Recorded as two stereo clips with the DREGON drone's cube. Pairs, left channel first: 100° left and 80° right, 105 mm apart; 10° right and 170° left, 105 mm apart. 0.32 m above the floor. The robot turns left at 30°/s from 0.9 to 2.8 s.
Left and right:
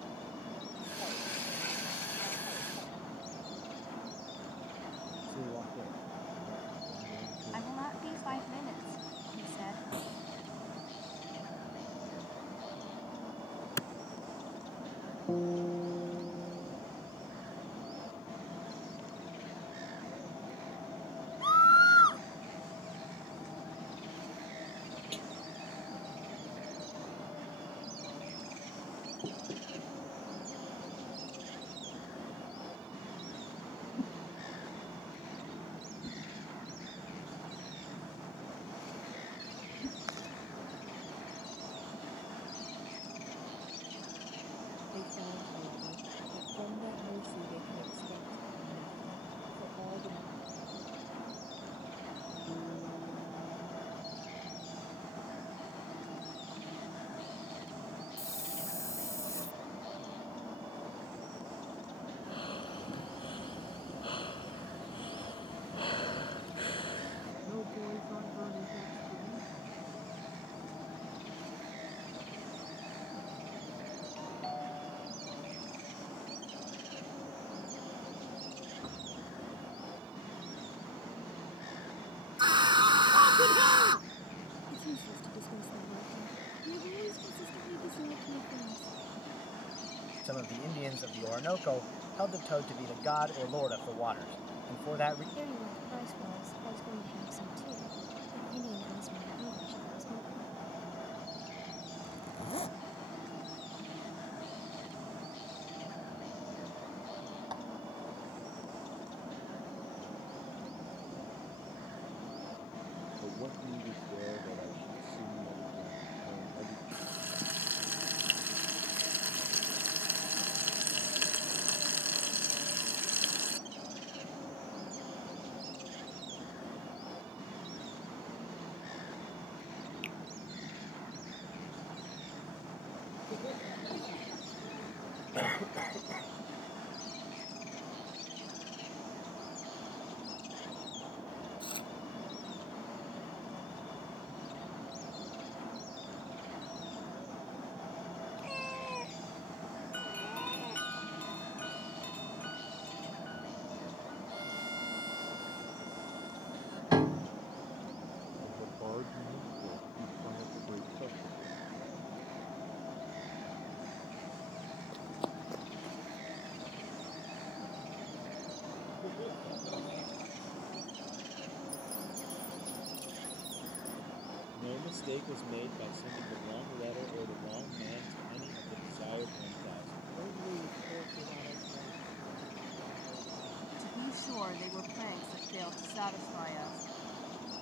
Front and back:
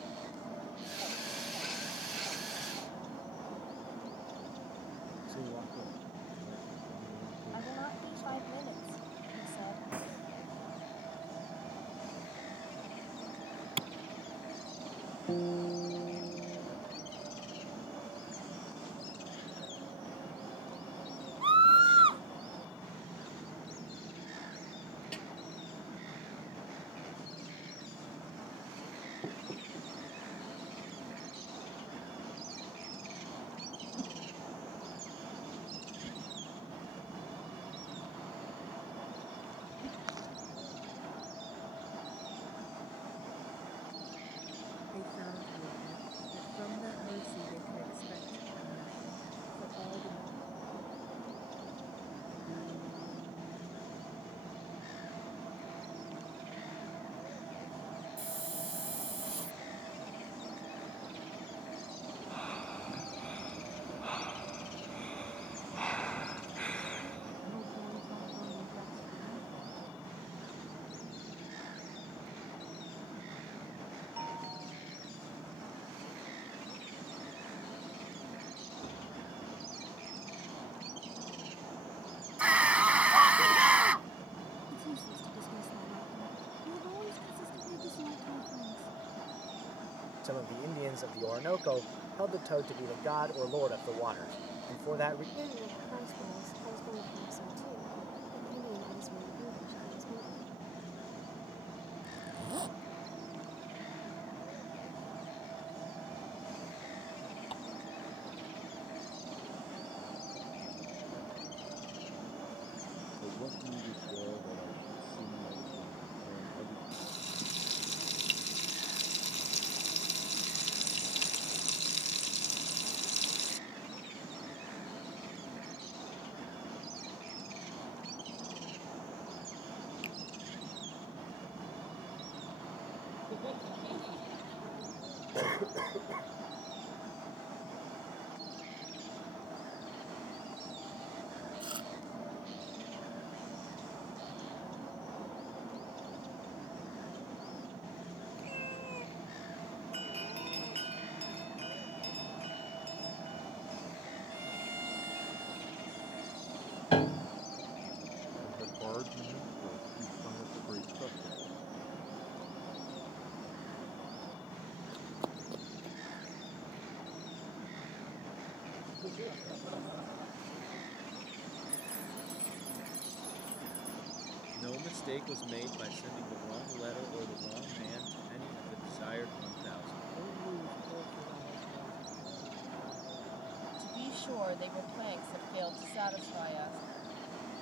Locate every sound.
5.3 s a man speaking: 160° right
7.5 s a woman speaking: 20° left
9.9 s a gunshot: 115° right
13.8 s a clap: 160° left
15.3 s a guitar: 25° left
21.4 s a scream: 145° left
25.1 s a snare drum: 90° right
29.2 s knocking: 105° right
34.0 s a whoosh: 60° left
40.1 s chewing: 135° right
44.9 s a woman speaking: 80° right
52.5 s a guitar: 165° left
58.2 s a hiss: 155° left
62.2 s breathing: 70° left
67.4 s a woman speaking: 150° right
74.2 s a doorbell: 165° left
78.8 s an explosion: 30° right
82.4 s a scream: 115° right
84.7 s a woman speaking: 125° left
90.2 s a man speaking: 155° left
95.3 s a woman speaking: 165° right
102.0 s a zipper: 125° left
107.5 s tapping: 35° right
113.2 s a man speaking: 55° right
116.9 s frying: 10° right
130.0 s a finger snap: 20° left
133.3 s laughter: 135° left
135.3 s a cough: 155° left
141.6 s chewing: 135° left
148.3 s a cat meowing: 5° left
149.9 s a doorbell: 175° left
154.3 s a violin: 125° right
156.9 s a piano: 30° right
158.4 s a man speaking: 75° right
164.9 s running footsteps: 80° left; by 166.9 s 175° right
169.0 s laughter: 105° left
171.7 s keys jangling: 145° left
174.6 s a man speaking: 100° right
180.2 s a man speaking: 135° right
183.8 s a woman speaking: 155° left